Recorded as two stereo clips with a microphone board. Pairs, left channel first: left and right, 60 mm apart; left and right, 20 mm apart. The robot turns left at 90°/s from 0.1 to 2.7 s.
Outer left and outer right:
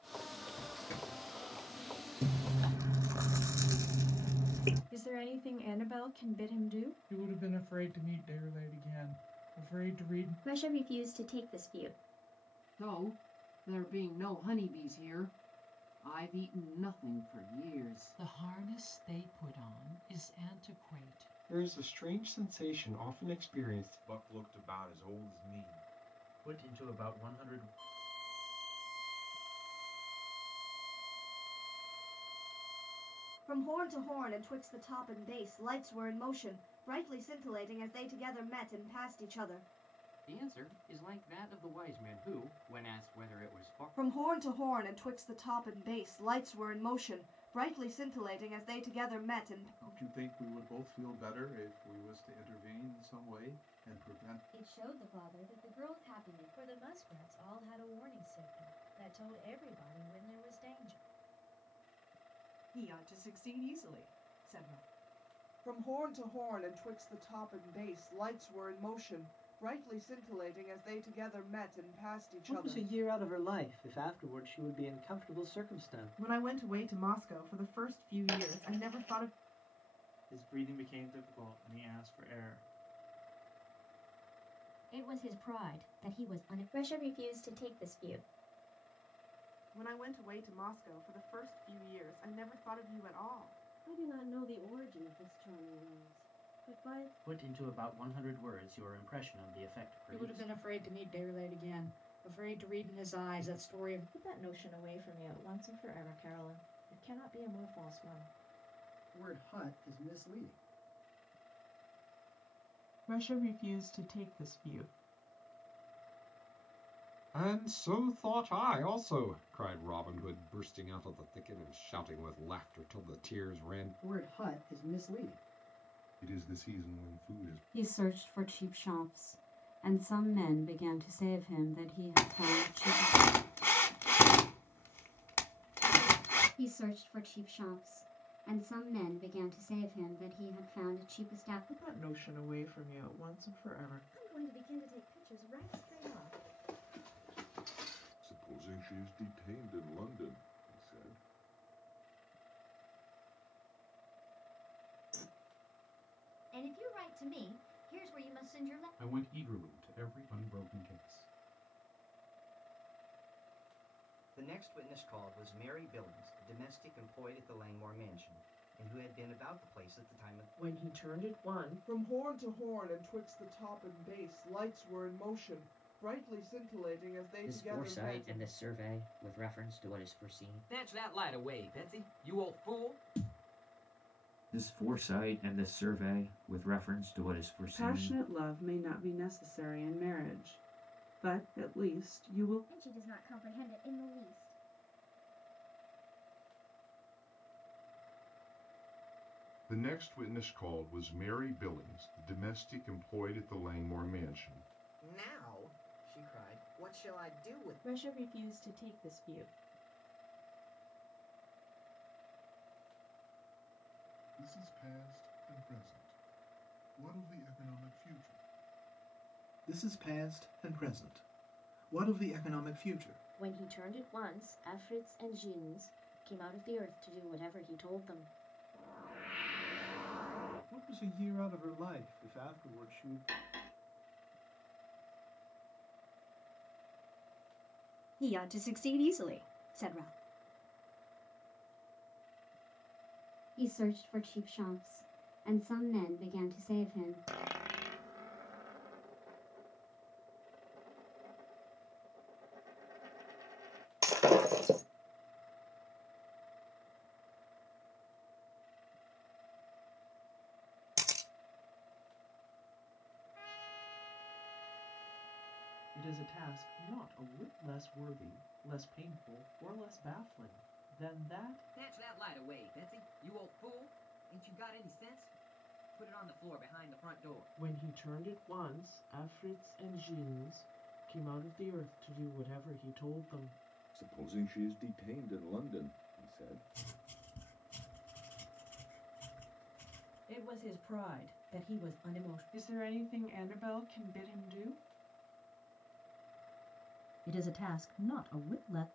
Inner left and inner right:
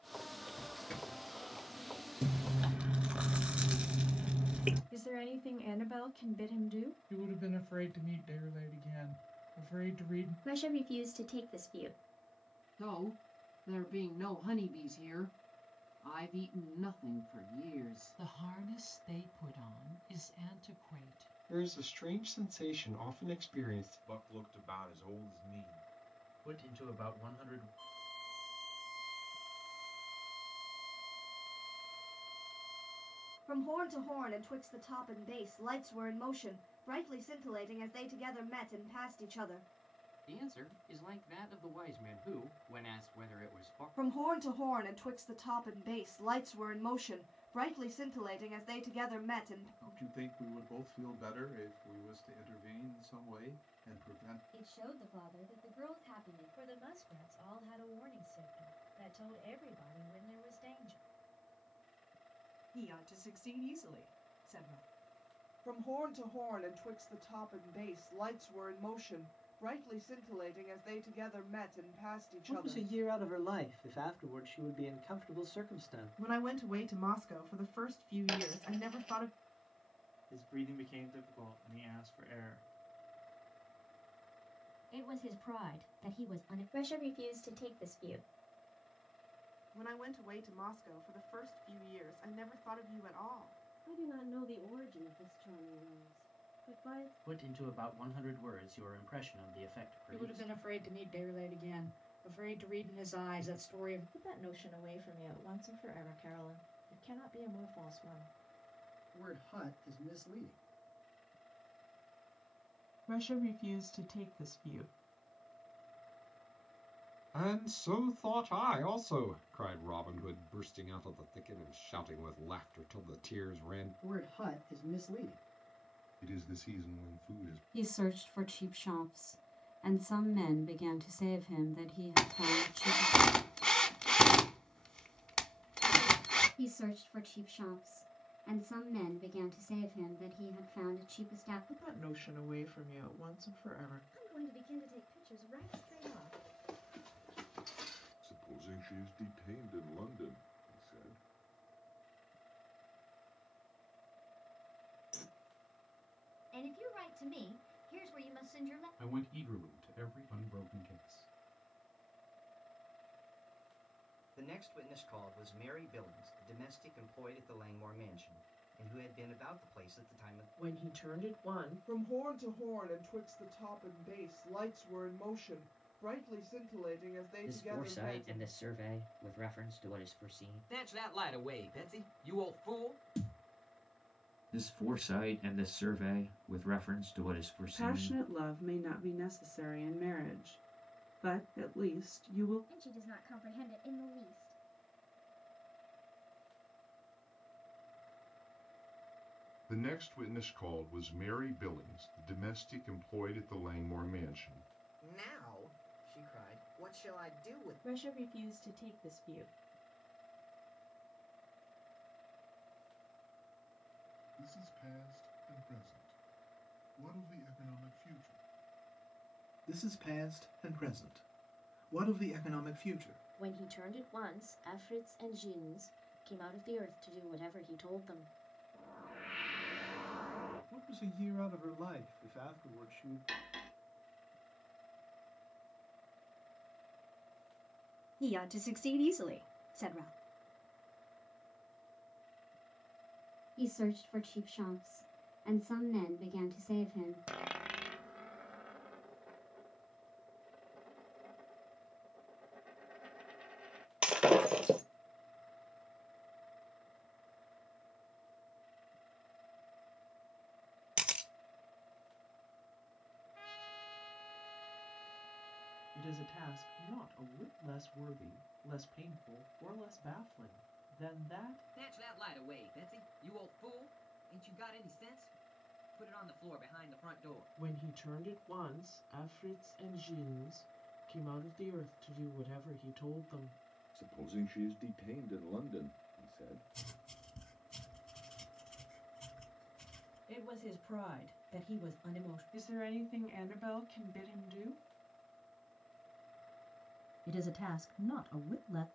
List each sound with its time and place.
0.6 s a drawer: 15° left (ahead or behind), 1.8 m; by 1.1 s 55° left (ahead or behind), 1.8 m
2.2 s chewing: 50° right, 0.7 m; by 4.8 s 95° right, 0.7 m
4.9 s a woman speaking: 5° left (ahead or behind), 1.4 m
7.1 s a woman speaking: 25° left (ahead or behind), 2.5 m
10.4 s a woman speaking: 15° right (ahead or behind), 1.8 m
12.8 s a woman speaking: 35° left (ahead or behind), 2.5 m
18.2 s a woman speaking: 5° left (ahead or behind), 1.1 m
21.5 s a man speaking: 25° right (ahead or behind), 1.9 m
24.1 s a man speaking: 20° right (ahead or behind), 2 m
26.4 s a man speaking: 30° right (ahead or behind), 2 m
27.8 s a violin: 5° left (ahead or behind), 0.5 m
33.5 s a woman speaking: 10° left (ahead or behind), 1.7 m
40.3 s a man speaking: 25° left (ahead or behind), 1.2 m
44.0 s a woman speaking: 5° right (ahead or behind), 1.0 m
49.8 s a man speaking: 20° right (ahead or behind), 1.0 m
54.5 s a woman speaking: 20° right (ahead or behind), 1.2 m
56.6 s a woman speaking: centre (ahead or behind), 3 m
62.7 s a woman speaking: 20° right (ahead or behind), 1.0 m
65.7 s a woman speaking: centre (ahead or behind), 2.5 m
72.5 s a man speaking: 20° left (ahead or behind), 1.0 m
76.2 s a woman speaking: 30° right (ahead or behind), 1.3 m
78.3 s a dropped coin: 35° right (ahead or behind), 1.0 m
80.3 s a man speaking: 5° right (ahead or behind), 1.5 m
84.9 s a woman speaking: 5° right (ahead or behind), 1.2 m
86.7 s a woman speaking: 5° left (ahead or behind), 3 m
89.7 s a woman speaking: 30° left (ahead or behind), 1.1 m
93.9 s a woman speaking: 5° right (ahead or behind), 1.9 m
97.3 s a man speaking: 20° right (ahead or behind), 1.0 m
100.1 s a woman speaking: centre (ahead or behind), 3 m
104.1 s a woman speaking: 15° left (ahead or behind), 2.5 m
109.1 s a man speaking: 30° left (ahead or behind), 2.5 m
113.1 s a woman speaking: 10° left (ahead or behind), 1.3 m
117.3 s a man speaking: 10° right (ahead or behind), 1.0 m
124.0 s a man speaking: 20° left (ahead or behind), 2.0 m
126.2 s a man speaking: 35° left (ahead or behind), 2.5 m
127.7 s a woman speaking: 35° left (ahead or behind), 1.2 m
132.2 s a drill: 40° left (ahead or behind), 0.7 m
136.6 s a woman speaking: 5° left (ahead or behind), 2.5 m
141.7 s a woman speaking: 35° left (ahead or behind), 1.3 m
144.1 s a woman speaking: 40° left (ahead or behind), 2.5 m
145.6 s running footsteps: 45° left (ahead or behind), 1.7 m; by 148.1 s 5° left (ahead or behind), 2.5 m
148.2 s a man speaking: 5° right (ahead or behind), 2.0 m
155.1 s a bird: 45° right (ahead or behind), 1.5 m
156.5 s a woman speaking: centre (ahead or behind), 3 m
159.0 s a man speaking: 25° right (ahead or behind), 2 m
164.4 s a man speaking: 25° right (ahead or behind), 2.0 m
170.6 s a woman speaking: 25° right (ahead or behind), 2.0 m
171.9 s a woman speaking: 5° right (ahead or behind), 2.5 m
177.4 s a man speaking: 5° right (ahead or behind), 2.5 m
180.7 s a man speaking: 25° left (ahead or behind), 1.0 m
183.2 s a thud: 20° left (ahead or behind), 1.0 m
184.5 s a man speaking: 45° right (ahead or behind), 1.4 m
187.7 s a woman speaking: 15° right (ahead or behind), 1.8 m
192.7 s a woman speaking: 40° left (ahead or behind), 2.5 m
199.7 s a man speaking: 20° left (ahead or behind), 1.2 m
205.0 s a man speaking: 15° left (ahead or behind), 2.5 m
207.8 s a woman speaking: 15° right (ahead or behind), 2.5 m
214.4 s a man speaking: 10° right (ahead or behind), 2.5 m
219.7 s a man speaking: 10° right (ahead or behind), 1.8 m
223.4 s a woman speaking: 20° left (ahead or behind), 1.0 m
228.7 s a whoosh: 15° right (ahead or behind), 1.5 m
230.7 s a man speaking: 15° right (ahead or behind), 1.4 m
233.3 s cutlery clinking: 40° right (ahead or behind), 1.4 m
238.2 s a woman speaking: 10° left (ahead or behind), 1.3 m
243.6 s a woman speaking: 15° left (ahead or behind), 1.4 m
247.3 s a dropped coin: 80° right, 0.6 m
254.0 s breaking glass: 70° right (ahead or behind), 0.8 m
261.0 s a camera shutter: 80° right, 0.6 m
263.4 s a trumpet: 30° left (ahead or behind), 2 m
265.9 s a woman speaking: 15° right (ahead or behind), 1.0 m
271.8 s a man speaking: 35° left (ahead or behind), 1.8 m
277.6 s a woman speaking: 30° left (ahead or behind), 1.8 m
283.9 s a man speaking: 5° left (ahead or behind), 2 m
286.7 s writing: 30° left (ahead or behind), 0.8 m
290.3 s a woman speaking: 20° left (ahead or behind), 3 m
292.5 s a woman speaking: 15° right (ahead or behind), 1.1 m
297.3 s a woman speaking: 10° left (ahead or behind), 1.3 m